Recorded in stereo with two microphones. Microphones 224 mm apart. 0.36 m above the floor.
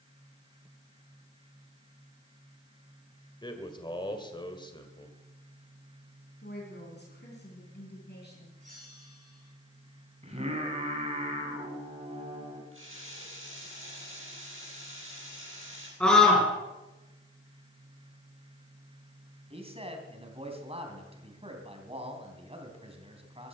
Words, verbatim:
It was all so simple. He said in a voice loud enough to be heard by Wall and the other prisoners across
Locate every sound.
3.4 s a man speaking: 20° left (ahead or behind), 1.7 m
6.4 s a woman speaking: 50° left (ahead or behind), 3.5 m
8.6 s a bell: 30° right (ahead or behind), 8.5 m
10.2 s singing: 30° right (ahead or behind), 3 m
12.7 s a running tap: 65° right (ahead or behind), 7.5 m
16.0 s a scream: 5° left (ahead or behind), 3.5 m
19.5 s a man speaking: 25° right (ahead or behind), 2.5 m